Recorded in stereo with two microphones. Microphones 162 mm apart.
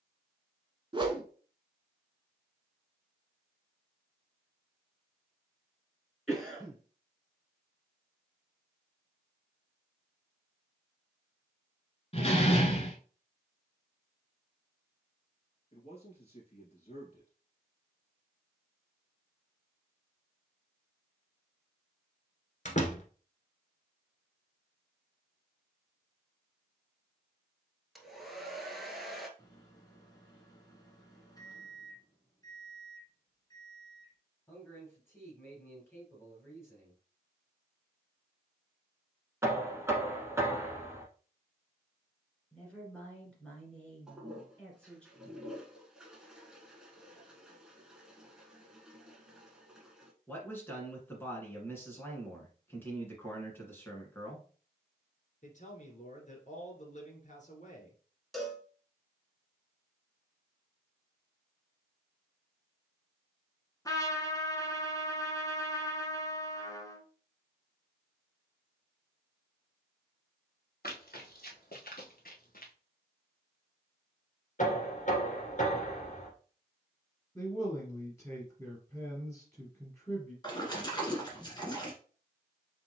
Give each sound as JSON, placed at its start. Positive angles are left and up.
{"t": 0.9, "sound": "a whoosh", "side_deg": -30, "distance_m": 0.8}
{"t": 6.3, "sound": "a cough", "side_deg": 0, "distance_m": 2.0}
{"t": 12.1, "sound": "a door slam", "side_deg": 40, "distance_m": 0.9}
{"t": 15.7, "sound": "a man speaking", "side_deg": 45, "distance_m": 1.9}
{"t": 22.6, "sound": "a door slam", "side_deg": 45, "distance_m": 1.3}
{"t": 27.9, "sound": "a hair dryer", "side_deg": 0, "distance_m": 1.0}
{"t": 29.4, "sound": "a microwave", "side_deg": 25, "distance_m": 1.2}
{"t": 34.5, "sound": "a man speaking", "side_deg": 15, "distance_m": 3.0}
{"t": 39.4, "sound": "knocking", "side_deg": -15, "distance_m": 1.0}
{"t": 42.5, "sound": "a woman speaking", "side_deg": 5, "distance_m": 2.0}
{"t": 44.1, "sound": "a toilet flushing", "side_deg": -5, "distance_m": 1.1}
{"t": 50.3, "sound": "a man speaking", "side_deg": 15, "distance_m": 1.7}
{"t": 55.4, "sound": "a man speaking", "side_deg": 50, "distance_m": 1.9}
{"t": 58.3, "sound": "a cowbell", "side_deg": 0, "distance_m": 1.5}
{"t": 63.9, "sound": "a trumpet", "side_deg": 20, "distance_m": 1.0}
{"t": 70.8, "sound": "running footsteps", "side_deg": 70, "distance_m": 2.5}
{"t": 74.6, "sound": "knocking", "side_deg": 50, "distance_m": 2.0}
{"t": 77.3, "sound": "a man speaking", "side_deg": 15, "distance_m": 2.5}
{"t": 80.4, "sound": "a splash", "side_deg": 25, "distance_m": 1.5}